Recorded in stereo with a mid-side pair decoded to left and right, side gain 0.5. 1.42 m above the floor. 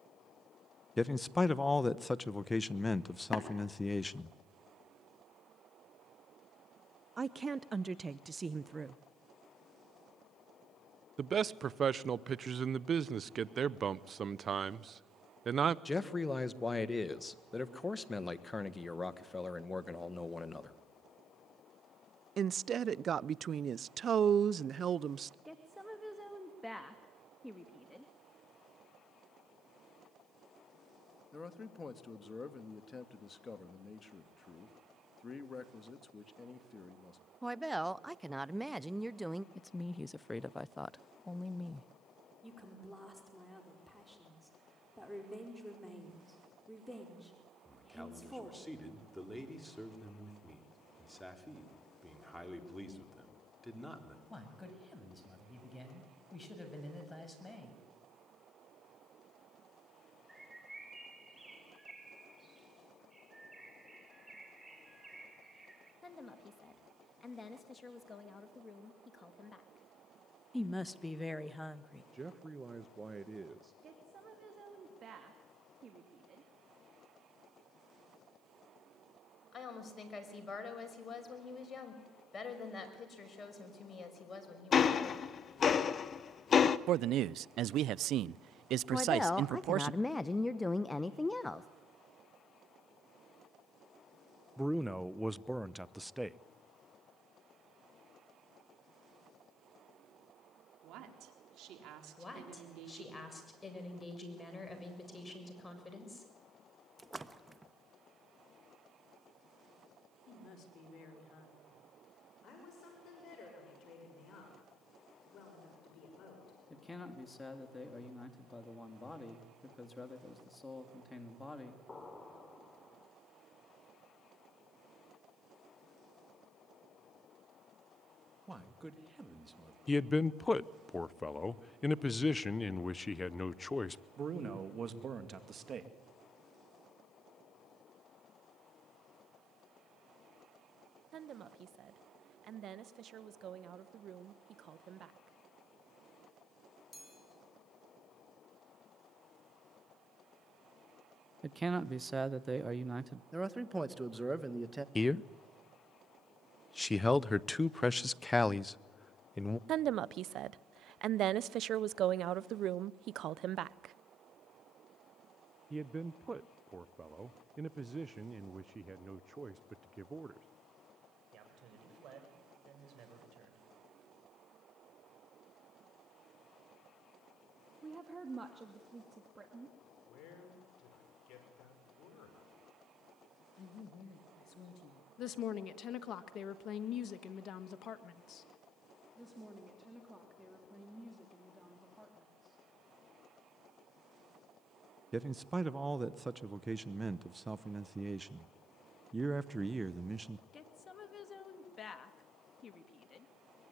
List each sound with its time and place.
1.0 s a man speaking: 20° left, 0.8 m
3.3 s tapping: 45° left, 2 m
7.2 s a woman speaking: 25° right, 0.7 m
11.2 s a man speaking: 45° right, 0.8 m
15.8 s a man speaking: 20° left, 1.4 m
22.4 s a woman speaking: 45° right, 0.5 m
25.4 s a woman speaking: 5° left, 1.9 m
31.3 s a man speaking: 30° left, 1.9 m
37.4 s a woman speaking: 10° right, 0.7 m
39.5 s a woman speaking: 15° left, 0.5 m
42.4 s a woman speaking: 5° left, 4.5 m
47.6 s a man speaking: 5° left, 4 m
54.3 s a man speaking: 15° left, 7 m
60.3 s a bird: 15° right, 4 m
66.0 s a woman speaking: 30° left, 2.5 m
70.5 s a woman speaking: 10° left, 1.3 m
72.1 s a man speaking: 25° right, 1.2 m
73.8 s a woman speaking: 50° right, 2.5 m
79.5 s a woman speaking: 40° left, 6 m
84.7 s ticking: 45° left, 0.8 m
86.9 s a man speaking: 65° right, 0.5 m
88.9 s a woman speaking: 15° left, 0.9 m
94.6 s a man speaking: 5° right, 0.7 m
100.8 s a woman speaking: 70° right, 4 m
102.2 s a woman speaking: 20° left, 7 m
107.0 s a splash: 15° right, 1.2 m
110.3 s a woman speaking: 55° left, 5 m
112.4 s a woman speaking: 55° left, 6.5 m
116.7 s a man speaking: 20° left, 3 m
121.9 s an explosion: 25° left, 3.5 m
128.5 s a man speaking: 15° right, 2.5 m
129.9 s a man speaking: 25° left, 0.8 m
134.2 s a man speaking: 45° right, 2.5 m
141.1 s a woman speaking: 55° right, 1.4 m
146.9 s a chime: 5° left, 9.5 m
151.4 s a man speaking: 25° right, 0.8 m
153.3 s a man speaking: 15° right, 1.5 m
154.9 s a man speaking: 20° left, 0.7 m
159.7 s a woman speaking: 65° right, 0.6 m
165.7 s a man speaking: 25° right, 0.7 m
171.3 s a man speaking: 65° right, 6.5 m
177.8 s a woman speaking: 25° right, 2.0 m
180.1 s a man speaking: 65° left, 6 m
183.6 s a woman speaking: 55° left, 2.5 m
185.2 s a woman speaking: 60° left, 1.6 m
189.2 s a woman speaking: 5° right, 3 m
195.1 s a man speaking: 20° right, 0.9 m
200.5 s a woman speaking: 45° left, 2 m